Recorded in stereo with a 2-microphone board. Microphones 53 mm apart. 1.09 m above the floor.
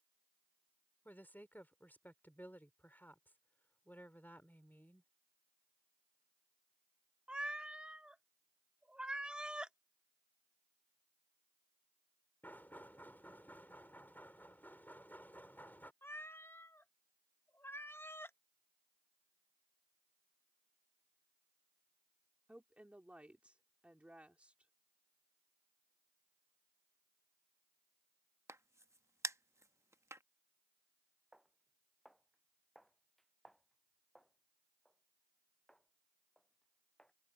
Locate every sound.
1.1 s a woman speaking: 30° left (ahead or behind)
7.3 s a cat meowing: 15° right (ahead or behind)
12.4 s knocking: 35° left (ahead or behind)
16.0 s a cat meowing: 45° left (ahead or behind)
22.5 s a woman speaking: 25° right (ahead or behind)
28.5 s a crack: 55° right (ahead or behind)
31.3 s footsteps: 10° right (ahead or behind); by 37.1 s 10° left (ahead or behind)